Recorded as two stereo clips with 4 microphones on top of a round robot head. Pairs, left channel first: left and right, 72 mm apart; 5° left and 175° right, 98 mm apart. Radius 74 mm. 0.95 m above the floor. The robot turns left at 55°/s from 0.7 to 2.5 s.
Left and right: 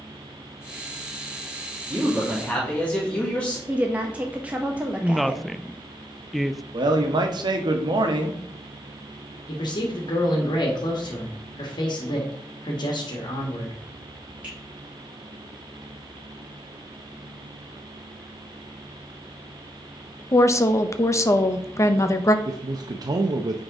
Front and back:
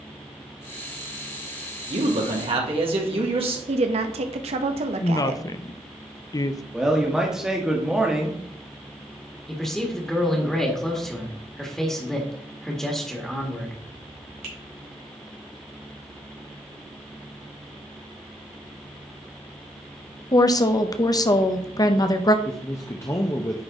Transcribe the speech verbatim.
You look unhappy, as if you yourself. He did not take the trouble to look at it. Nothing. If Well, you might say good morning. He perceived the girl in gray close to him, her face lit, her gesture onward. Poor soul, poor soul, grandmother gro- If Miss Gatone were with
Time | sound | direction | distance
1.9 | a man speaking | 160° right | 2.5 m
3.7 | a woman speaking | 165° right | 0.8 m
5.0 | a woman speaking | straight ahead | 0.5 m
6.7 | a man speaking | 95° right | 1.3 m
9.5 | a man speaking | 90° left | 1.7 m
14.4 | a finger snap | 170° right | 3 m
20.3 | a woman speaking | 50° left | 0.9 m
22.4 | a man speaking | 60° right | 0.7 m